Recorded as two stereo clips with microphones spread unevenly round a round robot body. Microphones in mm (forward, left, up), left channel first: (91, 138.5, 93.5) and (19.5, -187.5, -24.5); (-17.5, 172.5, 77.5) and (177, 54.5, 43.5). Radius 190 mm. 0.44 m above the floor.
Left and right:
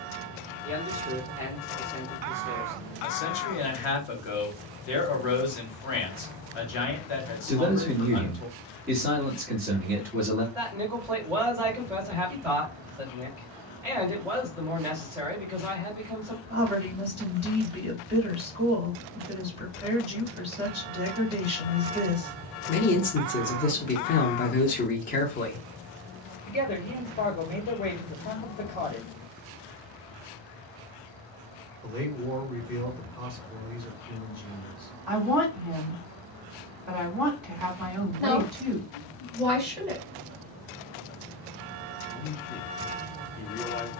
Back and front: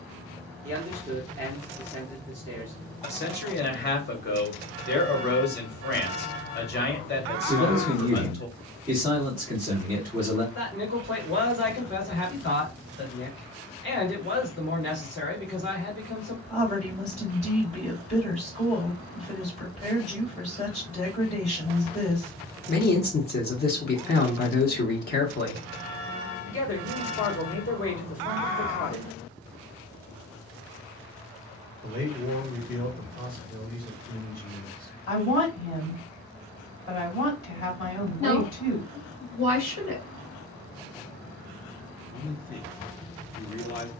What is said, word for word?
He understood and descended the stairs. A century and a half ago, there arose in France a giant that had To those who knew him, untold... his silence concerning it was a le- That nickel plate was, I confess, a happy thought, said Nick. And it was the more necessary because I had become so... Poverty must indeed be a bitter school if it has prepared you for such degradation as this. Many instances of this will be found by those who read carefully. Together, he and Fargo made their way to the front of the cottage. The late war revealed the possibilities of human genius. I want him, but I want to have my own no. way too. Why should it? Let me think. You realize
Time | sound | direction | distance
0.6 | a man speaking | 125° right | 0.8 m
3.0 | a man speaking | 100° left | 1.3 m
7.5 | a man speaking | 125° right | 1.6 m
10.6 | a man speaking | 170° right | 1.8 m
16.5 | a woman speaking | 150° right | 2.0 m
22.7 | a man speaking | 160° left | 0.9 m
26.5 | a man speaking | 160° left | 1.7 m
31.8 | a man speaking | straight behind | 1.6 m
35.1 | a woman speaking | straight behind | 1.9 m
38.2 | a woman speaking | 170° right | 1.8 m
42.1 | a man speaking | 160° left | 0.8 m